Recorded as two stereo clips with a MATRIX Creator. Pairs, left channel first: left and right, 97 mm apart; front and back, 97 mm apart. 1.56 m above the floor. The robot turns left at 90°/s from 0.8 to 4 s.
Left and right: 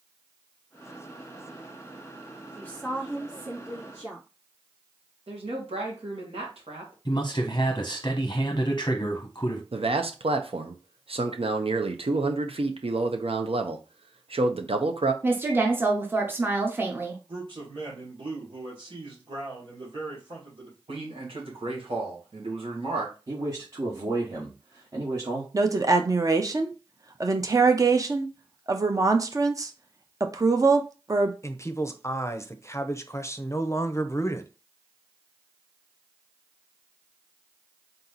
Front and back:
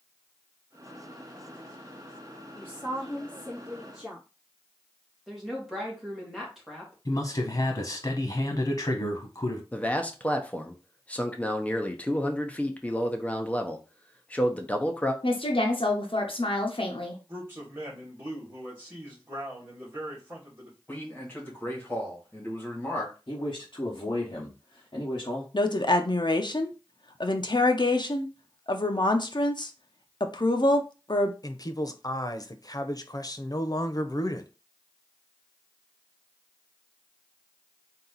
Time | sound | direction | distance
2.5 | a woman speaking | 30° left | 2.5 m
5.3 | a woman speaking | 95° right | 2.0 m
7.0 | a man speaking | 40° left | 0.7 m
9.7 | a man speaking | 75° right | 0.7 m
15.2 | a woman speaking | 20° right | 0.9 m
17.3 | a man speaking | 115° right | 2 m
20.9 | a man speaking | 75° right | 2 m
23.3 | a man speaking | 45° right | 1.1 m
25.5 | a woman speaking | 35° right | 0.7 m
31.4 | a man speaking | 40° left | 0.6 m